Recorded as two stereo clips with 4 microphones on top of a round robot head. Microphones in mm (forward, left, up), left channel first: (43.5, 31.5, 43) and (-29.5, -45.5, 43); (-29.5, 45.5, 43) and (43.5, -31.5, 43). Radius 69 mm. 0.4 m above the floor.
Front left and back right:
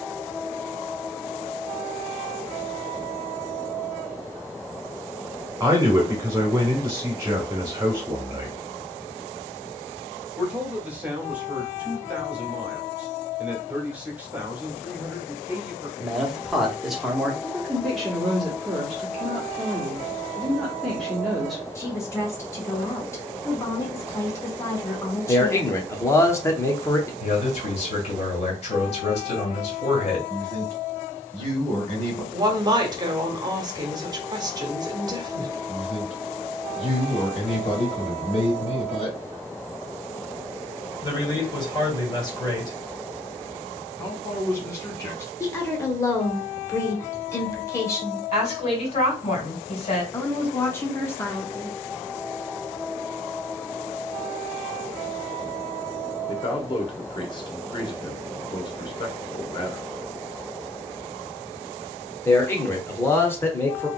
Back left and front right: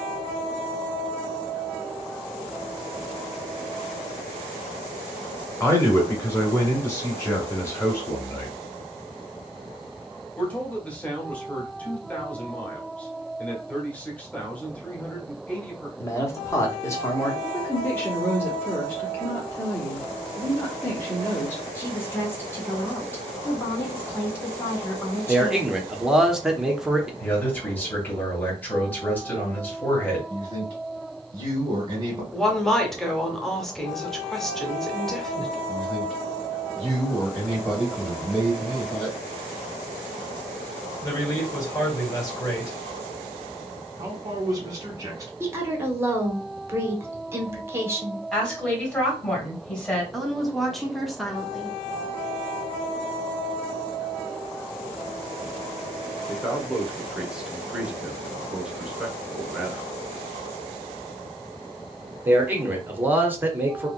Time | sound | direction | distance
5.6 | a man speaking | 175° left | 1.6 m
10.4 | a man speaking | 175° right | 1.3 m
16.0 | a man speaking | 145° left | 1.1 m
17.4 | a woman speaking | 130° left | 1.3 m
21.8 | a woman speaking | 85° left | 1.6 m
25.3 | a man speaking | 30° left | 0.8 m
27.2 | a man speaking | 60° left | 2 m
30.3 | a man speaking | 5° right | 1.5 m
32.3 | a woman speaking | 140° right | 1.0 m
35.7 | a man speaking | 50° left | 2.5 m
41.0 | a man speaking | 85° left | 1.9 m
44.0 | a man speaking | 5° right | 1.8 m
45.4 | a woman speaking | straight ahead | 1.1 m
48.3 | a woman speaking | 55° left | 2.5 m
50.1 | a woman speaking | 45° left | 0.9 m
56.3 | a man speaking | 35° left | 1.2 m
62.2 | a man speaking | 5° left | 1.0 m